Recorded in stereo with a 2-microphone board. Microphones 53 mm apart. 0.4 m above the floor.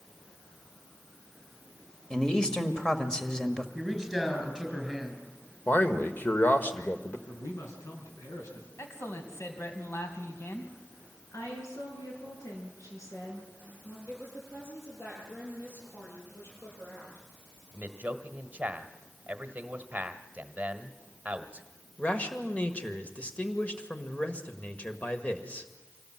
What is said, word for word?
in the eastern provinces and before. He reached down and took her hand. Finally, curiosity got the better. We must come to Paris. Excellent, said Breton, laughing again. I saw Leopoldine, she said. It was the presence of that grim mist-horn which put her out. Amid joking and chat, everything was packed, and then out. Rational nature is distinguished from the rest of nature by this.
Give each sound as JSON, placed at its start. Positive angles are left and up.
{"t": 2.1, "sound": "a man speaking", "side_deg": 15, "distance_m": 1.7}
{"t": 3.8, "sound": "a man speaking", "side_deg": 10, "distance_m": 5.5}
{"t": 5.7, "sound": "a man speaking", "side_deg": 35, "distance_m": 1.4}
{"t": 7.3, "sound": "a man speaking", "side_deg": 75, "distance_m": 5.0}
{"t": 8.8, "sound": "a man speaking", "side_deg": 55, "distance_m": 3.0}
{"t": 11.3, "sound": "a woman speaking", "side_deg": 80, "distance_m": 5.5}
{"t": 14.1, "sound": "a woman speaking", "side_deg": 45, "distance_m": 8.5}
{"t": 17.7, "sound": "a man speaking", "side_deg": -25, "distance_m": 1.5}
{"t": 22.0, "sound": "a man speaking", "side_deg": 30, "distance_m": 1.6}